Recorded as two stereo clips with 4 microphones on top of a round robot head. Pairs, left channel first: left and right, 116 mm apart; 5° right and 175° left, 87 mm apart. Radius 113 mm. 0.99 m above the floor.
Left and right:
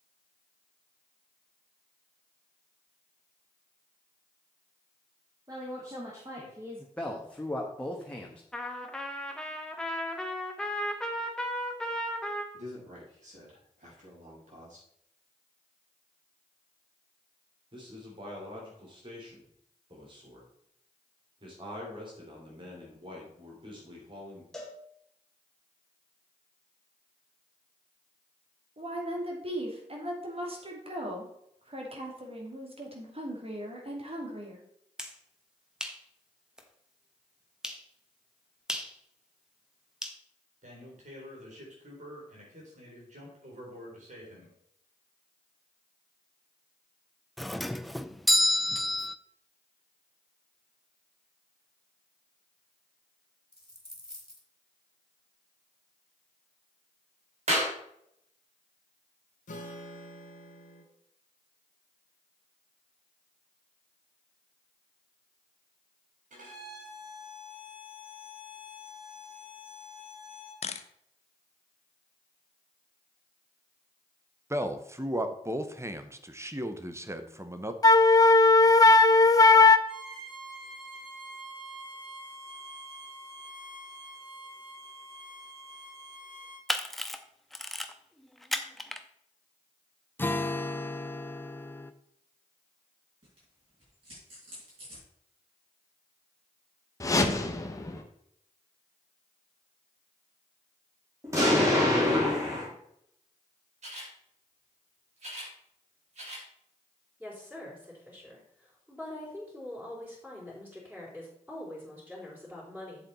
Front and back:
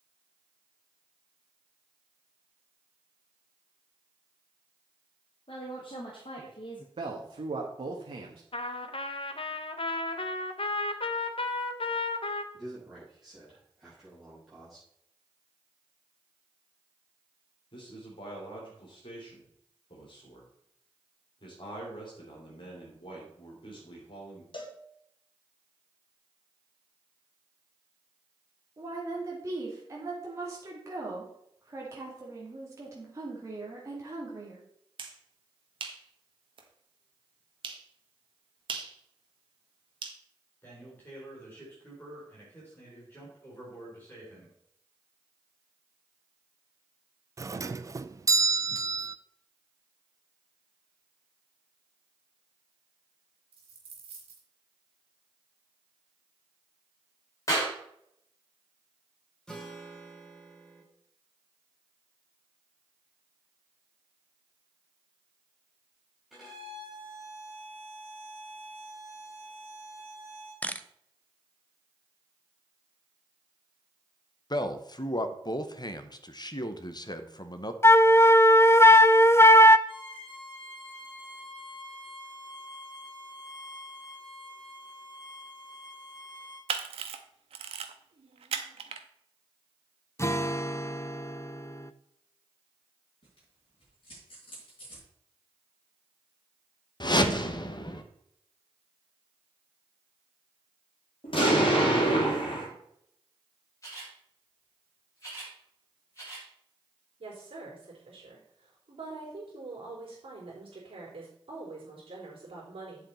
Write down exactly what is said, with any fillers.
Well, he won't show much fight if he is. Belle threw up both hands. It isn't right, he said, after a long pause. This is a biological station of a sort. His eye rested on the men in white who were busily hauling... Why then the beef, and let the mustard go, cried Catherine, who was getting hungrier and hungrier. Daniel Taylor, the ship's cooper, and a Kits native jumped overboard to save him. Belle threw up both hands to shield his head from another. Yes, sir, said Fisher, but I think you will always find that Mister Carrot is always most generous about money.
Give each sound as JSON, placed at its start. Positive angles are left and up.
{"t": 5.5, "sound": "a woman speaking", "azimuth_deg": -25, "distance_m": 2.5}
{"t": 7.0, "sound": "a man speaking", "azimuth_deg": 170, "distance_m": 1.3}
{"t": 8.5, "sound": "a trumpet", "azimuth_deg": 5, "distance_m": 0.8}
{"t": 12.5, "sound": "a man speaking", "azimuth_deg": -100, "distance_m": 6.0}
{"t": 17.7, "sound": "a man speaking", "azimuth_deg": -40, "distance_m": 3.0}
{"t": 24.5, "sound": "a cowbell", "azimuth_deg": 5, "distance_m": 1.7}
{"t": 28.8, "sound": "a woman speaking", "azimuth_deg": -125, "distance_m": 2.5}
{"t": 35.0, "sound": "a finger snap", "azimuth_deg": -175, "distance_m": 1.6}
{"t": 40.6, "sound": "a man speaking", "azimuth_deg": -75, "distance_m": 4.0}
{"t": 47.4, "sound": "a doorbell", "azimuth_deg": 180, "distance_m": 0.6}
{"t": 53.5, "sound": "a dropped coin", "azimuth_deg": -175, "distance_m": 4.5}
{"t": 57.5, "sound": "a clap", "azimuth_deg": -60, "distance_m": 2.5}
{"t": 59.5, "sound": "a guitar", "azimuth_deg": 80, "distance_m": 1.5}
{"t": 66.3, "sound": "a violin", "azimuth_deg": -95, "distance_m": 3.0}
{"t": 70.6, "sound": "a camera shutter", "azimuth_deg": 70, "distance_m": 0.7}
{"t": 74.5, "sound": "a man speaking", "azimuth_deg": -30, "distance_m": 0.9}
{"t": 77.8, "sound": "a flute", "azimuth_deg": 45, "distance_m": 0.6}
{"t": 79.9, "sound": "a violin", "azimuth_deg": -40, "distance_m": 2.0}
{"t": 86.7, "sound": "a camera shutter", "azimuth_deg": 180, "distance_m": 0.6}
{"t": 90.2, "sound": "a guitar", "azimuth_deg": 30, "distance_m": 0.7}
{"t": 93.2, "sound": "tearing paper", "azimuth_deg": -40, "distance_m": 5.0}
{"t": 97.0, "sound": "a whoosh", "azimuth_deg": 30, "distance_m": 1.0}
{"t": 101.2, "sound": "an explosion", "azimuth_deg": -25, "distance_m": 3.0}
{"t": 103.8, "sound": "a camera shutter", "azimuth_deg": -65, "distance_m": 5.0}
{"t": 107.2, "sound": "a woman speaking", "azimuth_deg": -170, "distance_m": 4.5}